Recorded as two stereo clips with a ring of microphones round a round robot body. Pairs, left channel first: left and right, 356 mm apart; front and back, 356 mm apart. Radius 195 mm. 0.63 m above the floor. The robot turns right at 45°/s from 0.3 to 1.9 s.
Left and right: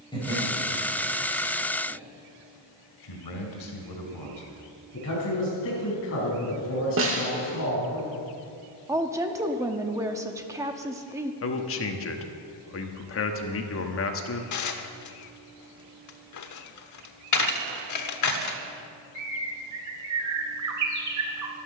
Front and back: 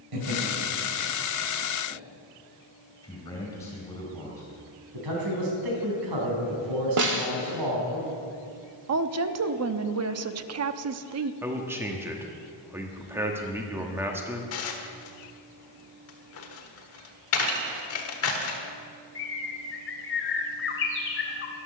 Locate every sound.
0.1 s laughter: 165° left, 4 m; by 2.0 s 120° right, 4 m
3.0 s a man speaking: 80° left, 3.5 m
4.9 s a man speaking: 150° left, 4.5 m
7.0 s a snare drum: 145° right, 1.3 m
8.9 s a woman speaking: 170° right, 0.8 m
11.4 s a man speaking: 100° left, 1.2 m
14.5 s dishes clattering: 55° left, 1.2 m
19.1 s a bird: 55° right, 2.5 m